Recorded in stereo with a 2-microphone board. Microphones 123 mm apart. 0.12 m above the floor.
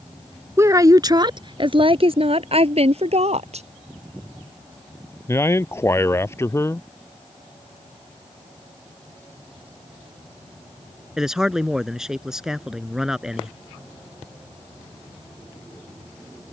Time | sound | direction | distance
0.6 | a woman speaking | 25° right (ahead or behind) | ?
5.3 | a man speaking | 20° left (ahead or behind) | ?
11.2 | a man speaking | 5° right (ahead or behind) | ?